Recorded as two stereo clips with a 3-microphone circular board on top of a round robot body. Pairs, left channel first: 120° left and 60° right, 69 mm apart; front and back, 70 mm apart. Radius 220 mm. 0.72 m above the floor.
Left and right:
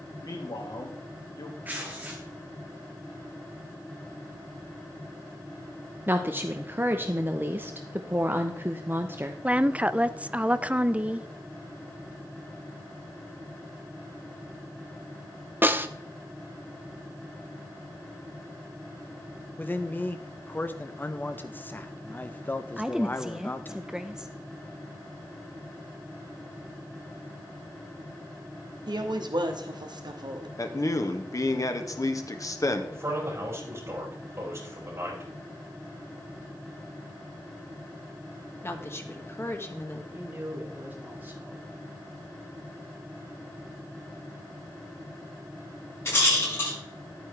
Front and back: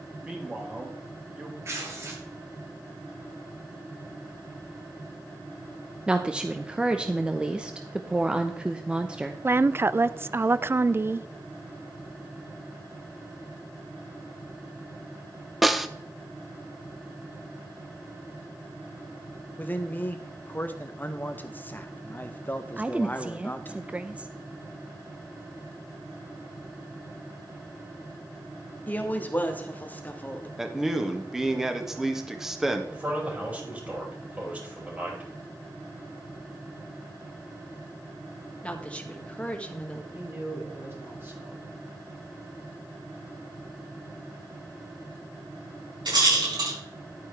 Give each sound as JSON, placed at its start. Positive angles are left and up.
{"t": 0.2, "sound": "a man speaking", "azimuth_deg": 110, "distance_m": 3.5}
{"t": 1.6, "sound": "tearing paper", "azimuth_deg": -125, "distance_m": 1.7}
{"t": 6.1, "sound": "a woman speaking", "azimuth_deg": -105, "distance_m": 1.0}
{"t": 9.4, "sound": "a woman speaking", "azimuth_deg": -125, "distance_m": 0.6}
{"t": 15.6, "sound": "a snare drum", "azimuth_deg": -90, "distance_m": 1.0}
{"t": 19.6, "sound": "a man speaking", "azimuth_deg": 60, "distance_m": 0.8}
{"t": 22.8, "sound": "a woman speaking", "azimuth_deg": -130, "distance_m": 0.9}
{"t": 28.9, "sound": "a woman speaking", "azimuth_deg": -65, "distance_m": 1.4}
{"t": 30.6, "sound": "a man speaking", "azimuth_deg": 95, "distance_m": 1.7}
{"t": 32.9, "sound": "a man speaking", "azimuth_deg": -110, "distance_m": 5.5}
{"t": 38.6, "sound": "a woman speaking", "azimuth_deg": 70, "distance_m": 1.9}
{"t": 40.1, "sound": "a man speaking", "azimuth_deg": -125, "distance_m": 5.5}
{"t": 46.0, "sound": "a rattle", "azimuth_deg": 175, "distance_m": 6.5}